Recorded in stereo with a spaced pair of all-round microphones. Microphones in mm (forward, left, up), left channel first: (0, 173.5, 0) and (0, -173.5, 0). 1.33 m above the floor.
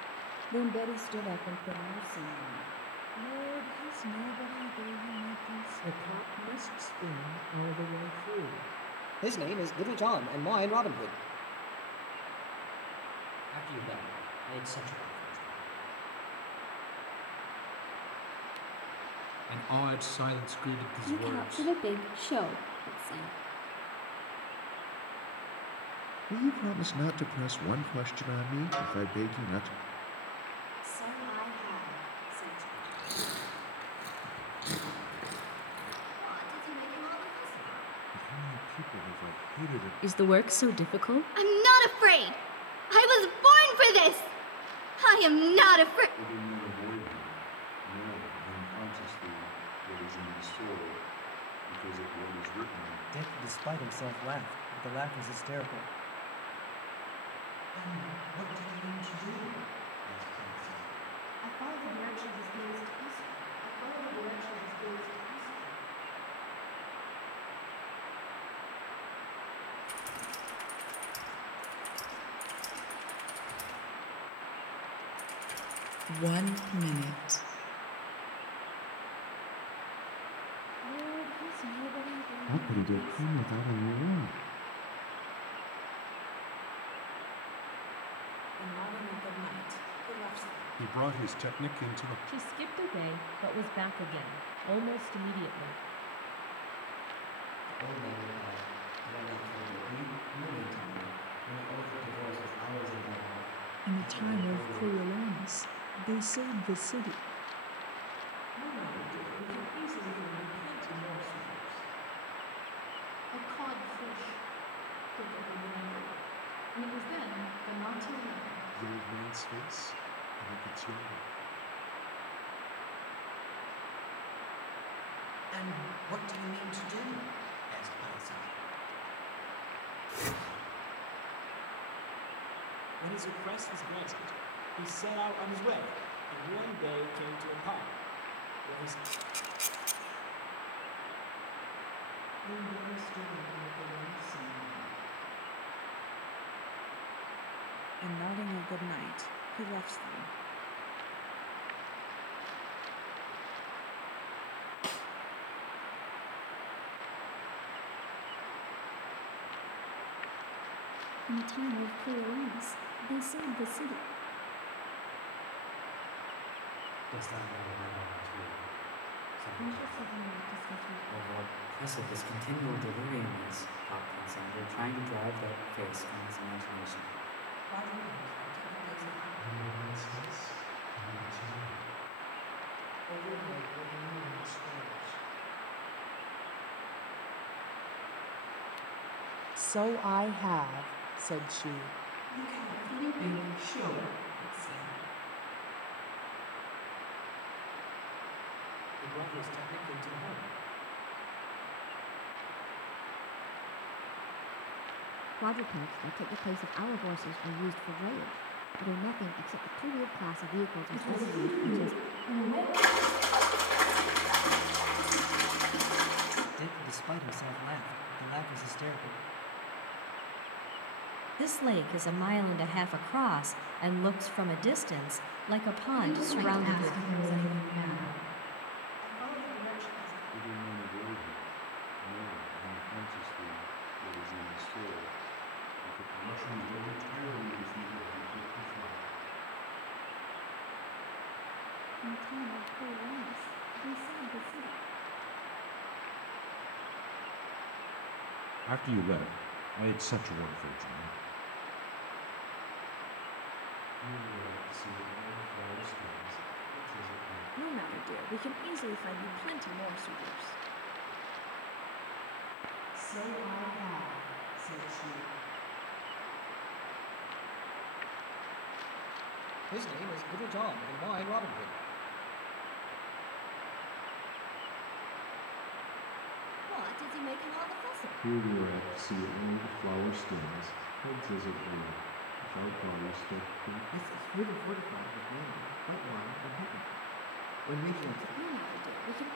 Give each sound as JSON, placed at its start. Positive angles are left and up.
{"t": 0.5, "sound": "a woman speaking", "side_deg": 35, "distance_m": 0.6}
{"t": 3.1, "sound": "a woman speaking", "side_deg": 30, "distance_m": 1.1}
{"t": 5.8, "sound": "a woman speaking", "side_deg": -35, "distance_m": 0.9}
{"t": 9.2, "sound": "a man speaking", "side_deg": 20, "distance_m": 1.0}
{"t": 13.5, "sound": "a man speaking", "side_deg": 80, "distance_m": 3.5}
{"t": 19.5, "sound": "a man speaking", "side_deg": 50, "distance_m": 1.1}
{"t": 21.1, "sound": "a woman speaking", "side_deg": 15, "distance_m": 1.1}
{"t": 26.3, "sound": "a man speaking", "side_deg": 35, "distance_m": 0.8}
{"t": 28.7, "sound": "a snare drum", "side_deg": 85, "distance_m": 4.0}
{"t": 30.8, "sound": "a woman speaking", "side_deg": -40, "distance_m": 4.0}
{"t": 32.7, "sound": "chewing", "side_deg": -5, "distance_m": 6.5}
{"t": 36.2, "sound": "a woman speaking", "side_deg": 50, "distance_m": 5.5}
{"t": 38.1, "sound": "a man speaking", "side_deg": 55, "distance_m": 0.7}
{"t": 40.0, "sound": "a woman speaking", "side_deg": 55, "distance_m": 0.5}
{"t": 41.4, "sound": "a shout", "side_deg": -40, "distance_m": 0.5}
{"t": 46.2, "sound": "a man speaking", "side_deg": 50, "distance_m": 3.0}
{"t": 53.1, "sound": "a man speaking", "side_deg": 5, "distance_m": 1.3}
{"t": 57.7, "sound": "a man speaking", "side_deg": 80, "distance_m": 6.5}
{"t": 61.4, "sound": "a woman speaking", "side_deg": -20, "distance_m": 7.5}
{"t": 63.6, "sound": "a woman speaking", "side_deg": 60, "distance_m": 4.0}
{"t": 69.8, "sound": "typing on a keyboard", "side_deg": 25, "distance_m": 3.0}
{"t": 76.1, "sound": "a woman speaking", "side_deg": 25, "distance_m": 0.9}
{"t": 80.8, "sound": "a woman speaking", "side_deg": 20, "distance_m": 2.5}
{"t": 82.5, "sound": "a man speaking", "side_deg": 85, "distance_m": 0.8}
{"t": 88.6, "sound": "a woman speaking", "side_deg": 15, "distance_m": 4.0}
{"t": 90.8, "sound": "a man speaking", "side_deg": 65, "distance_m": 1.1}
{"t": 92.3, "sound": "a woman speaking", "side_deg": -70, "distance_m": 0.7}
{"t": 97.7, "sound": "a man speaking", "side_deg": 25, "distance_m": 9.0}
{"t": 103.9, "sound": "a woman speaking", "side_deg": -45, "distance_m": 0.5}
{"t": 108.6, "sound": "a woman speaking", "side_deg": 70, "distance_m": 9.0}
{"t": 113.3, "sound": "a woman speaking", "side_deg": 70, "distance_m": 4.0}
{"t": 118.8, "sound": "a man speaking", "side_deg": 65, "distance_m": 1.1}
{"t": 125.5, "sound": "a man speaking", "side_deg": 90, "distance_m": 4.5}
{"t": 130.1, "sound": "a whoosh", "side_deg": 40, "distance_m": 4.5}
{"t": 133.0, "sound": "a man speaking", "side_deg": -60, "distance_m": 2.0}
{"t": 139.1, "sound": "a camera shutter", "side_deg": -55, "distance_m": 1.7}
{"t": 142.4, "sound": "a woman speaking", "side_deg": 90, "distance_m": 9.5}
{"t": 148.0, "sound": "a woman speaking", "side_deg": 25, "distance_m": 0.6}
{"t": 154.8, "sound": "a snare drum", "side_deg": 20, "distance_m": 1.0}
{"t": 161.3, "sound": "a woman speaking", "side_deg": -40, "distance_m": 1.8}
{"t": 167.1, "sound": "a man speaking", "side_deg": 35, "distance_m": 4.5}
{"t": 169.6, "sound": "a woman speaking", "side_deg": 85, "distance_m": 2.0}
{"t": 171.1, "sound": "a man speaking", "side_deg": 85, "distance_m": 3.5}
{"t": 177.7, "sound": "a woman speaking", "side_deg": 60, "distance_m": 9.5}
{"t": 179.4, "sound": "a man speaking", "side_deg": 65, "distance_m": 9.0}
{"t": 183.1, "sound": "a woman speaking", "side_deg": 25, "distance_m": 6.0}
{"t": 189.6, "sound": "a woman speaking", "side_deg": -15, "distance_m": 0.6}
{"t": 192.3, "sound": "a woman speaking", "side_deg": 60, "distance_m": 8.5}
{"t": 199.0, "sound": "a man speaking", "side_deg": -25, "distance_m": 4.5}
{"t": 205.4, "sound": "a woman speaking", "side_deg": 50, "distance_m": 0.5}
{"t": 210.9, "sound": "a woman speaking", "side_deg": 90, "distance_m": 7.0}
{"t": 212.7, "sound": "a splash", "side_deg": 70, "distance_m": 2.0}
{"t": 216.6, "sound": "a man speaking", "side_deg": 80, "distance_m": 1.9}
{"t": 221.4, "sound": "a woman speaking", "side_deg": -70, "distance_m": 0.8}
{"t": 225.9, "sound": "a woman speaking", "side_deg": 55, "distance_m": 9.5}
{"t": 229.0, "sound": "a woman speaking", "side_deg": 65, "distance_m": 7.5}
{"t": 230.3, "sound": "a man speaking", "side_deg": 30, "distance_m": 2.5}
{"t": 236.1, "sound": "a man speaking", "side_deg": -55, "distance_m": 8.5}
{"t": 242.0, "sound": "a woman speaking", "side_deg": -30, "distance_m": 2.0}
{"t": 248.7, "sound": "a man speaking", "side_deg": -70, "distance_m": 0.6}
{"t": 254.0, "sound": "a man speaking", "side_deg": -60, "distance_m": 3.5}
{"t": 257.6, "sound": "a woman speaking", "side_deg": 35, "distance_m": 1.6}
{"t": 262.9, "sound": "a woman speaking", "side_deg": 90, "distance_m": 9.0}
{"t": 269.7, "sound": "a man speaking", "side_deg": 25, "distance_m": 1.9}
{"t": 276.7, "sound": "a woman speaking", "side_deg": -25, "distance_m": 2.5}
{"t": 278.2, "sound": "a man speaking", "side_deg": 75, "distance_m": 1.5}
{"t": 283.9, "sound": "a man speaking", "side_deg": 55, "distance_m": 1.5}
{"t": 288.4, "sound": "a woman speaking", "side_deg": -45, "distance_m": 1.9}